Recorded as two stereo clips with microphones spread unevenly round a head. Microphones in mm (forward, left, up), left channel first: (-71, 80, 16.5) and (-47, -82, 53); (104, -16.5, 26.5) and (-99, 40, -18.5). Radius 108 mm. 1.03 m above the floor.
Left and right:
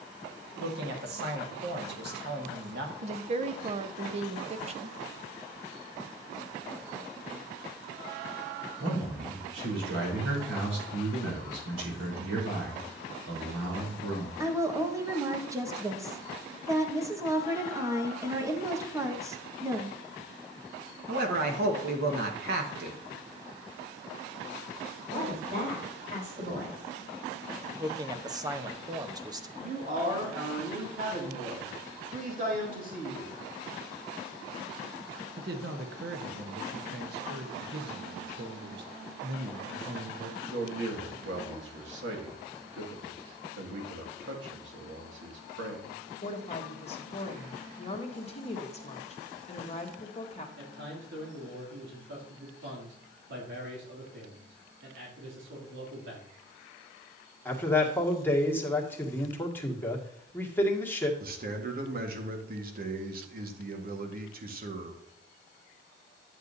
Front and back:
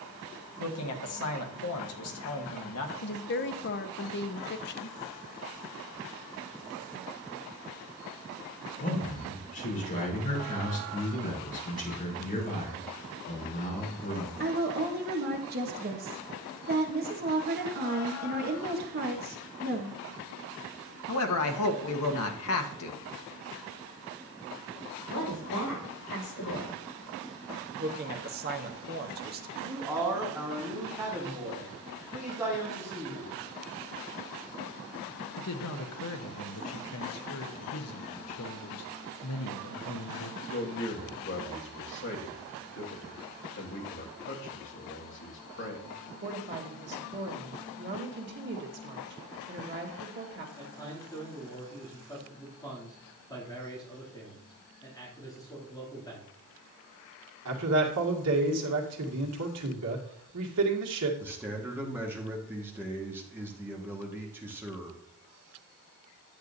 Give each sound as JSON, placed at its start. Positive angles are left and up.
{"t": 0.6, "sound": "a man speaking", "azimuth_deg": -40, "distance_m": 1.5}
{"t": 3.0, "sound": "a woman speaking", "azimuth_deg": -35, "distance_m": 0.6}
{"t": 8.8, "sound": "a man speaking", "azimuth_deg": -75, "distance_m": 4.0}
{"t": 14.4, "sound": "a woman speaking", "azimuth_deg": -155, "distance_m": 1.6}
{"t": 21.1, "sound": "a man speaking", "azimuth_deg": -40, "distance_m": 1.3}
{"t": 25.1, "sound": "a woman speaking", "azimuth_deg": -40, "distance_m": 4.5}
{"t": 27.8, "sound": "a man speaking", "azimuth_deg": -150, "distance_m": 1.0}
{"t": 29.6, "sound": "a man speaking", "azimuth_deg": -120, "distance_m": 6.0}
{"t": 35.4, "sound": "a man speaking", "azimuth_deg": -40, "distance_m": 1.0}
{"t": 40.4, "sound": "a man speaking", "azimuth_deg": -55, "distance_m": 2.0}
{"t": 46.2, "sound": "a woman speaking", "azimuth_deg": 140, "distance_m": 1.6}
{"t": 50.6, "sound": "a man speaking", "azimuth_deg": -95, "distance_m": 2.5}
{"t": 57.5, "sound": "a man speaking", "azimuth_deg": 175, "distance_m": 2.0}
{"t": 61.2, "sound": "a man speaking", "azimuth_deg": -115, "distance_m": 1.6}